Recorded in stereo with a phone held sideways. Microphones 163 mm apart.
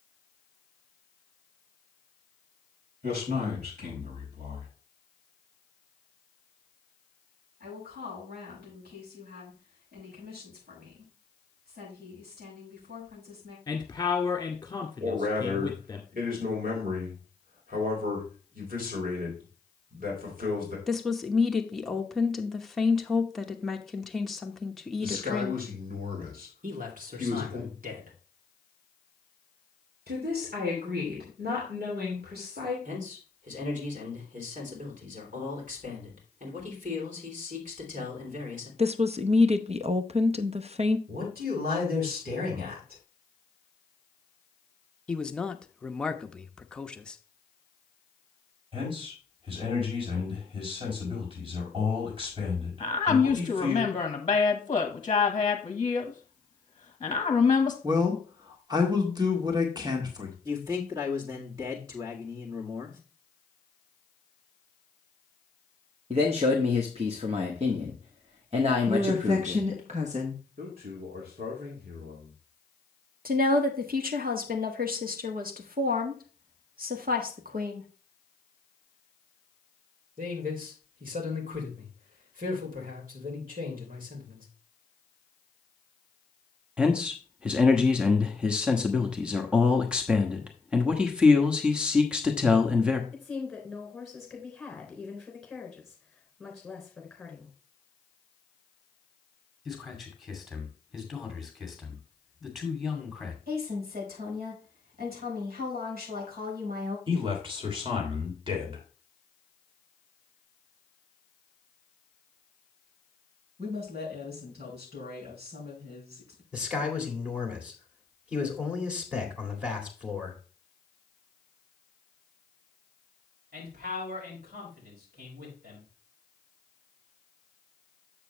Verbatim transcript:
Just knows, came the reply. I will call round in case you have any commissions for me, said he, standing before Princess Mag. And power and confidence or rather, came with them. It is no memory, however eviscerated, that fulfills the... This was immediately opened in the faint hope that it might contain something to eat the or drink. The sky was enormous. He left Sir he Simon was... dead. To this I agreed, not knowing precise... Hence, his energies and his sensibilities are all expanded, and what he feels he seeks to tell in various... This was immediately opened in the faint... What do you lie there staring at? He was not remarkably precocious. Hence, his energies and his sensibilities are all expanded. I'm used to remembering a bad foot, which I've had for years. And I remember... Well, I will do what I can for you. Do you think that I was then dead to agony and remorse? He then showed me his piece for my opinion, and I much approved it. Your affectionate cousin. You two are starving here alone. To know that the future husband of her sister was deformed, sufficed the queen. Saying this, he suddenly quitted me, fearful perhaps of any change in my sentiments. Hence, his energies and his sensibilities are all expanded, and what he feels he seeks to tell and ver- It seemed that no horses could be had, even for the carriages, much less for the carting. His Cratchit kissed him, his daughters kissed him, the two young Cratchit. Hasten, said Tonia, and tell me, how long shall I call you my own? He left Sir Simon dead. We must let Addison tell the story of some of his... The sky was enormous. He was only a speck on the vast floor. And power and confidence came with them.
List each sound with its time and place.
3.0 s a man speaking: 70° right (ahead or behind), 4 m
7.6 s a woman speaking: 75° right (ahead or behind), 6 m
13.7 s a man speaking: 15° left (ahead or behind), 1.8 m
15.0 s a man speaking: 60° right (ahead or behind), 4 m
20.9 s a woman speaking: centre (ahead or behind), 1.1 m
25.0 s a man speaking: 65° right (ahead or behind), 3.5 m
26.6 s a man speaking: 55° right (ahead or behind), 2.5 m
30.1 s a woman speaking: 75° right (ahead or behind), 2.5 m
32.9 s a man speaking: 55° right (ahead or behind), 3.5 m
38.8 s a woman speaking: 40° right (ahead or behind), 0.6 m
41.1 s a man speaking: 70° right (ahead or behind), 6.5 m
45.1 s a man speaking: 5° left (ahead or behind), 0.7 m
48.7 s a man speaking: 35° right (ahead or behind), 5 m
52.8 s a woman speaking: 25° left (ahead or behind), 1.3 m
57.8 s a man speaking: 25° right (ahead or behind), 1.7 m
60.5 s a man speaking: 25° right (ahead or behind), 2 m
66.1 s a man speaking: 40° right (ahead or behind), 1.3 m
68.9 s a woman speaking: 45° right (ahead or behind), 1.3 m
70.6 s a man speaking: 70° right (ahead or behind), 2.0 m
73.2 s a woman speaking: 65° right (ahead or behind), 1.5 m
80.2 s a man speaking: 60° right (ahead or behind), 3 m
86.8 s a man speaking: 5° right (ahead or behind), 1.0 m
93.1 s a woman speaking: centre (ahead or behind), 3.5 m
99.7 s a man speaking: centre (ahead or behind), 2.5 m
103.5 s a woman speaking: 70° right (ahead or behind), 4.5 m
107.1 s a man speaking: 30° right (ahead or behind), 3 m
113.6 s a woman speaking: 85° right, 5 m
116.5 s a man speaking: 5° right (ahead or behind), 2 m
123.5 s a man speaking: 70° right (ahead or behind), 5 m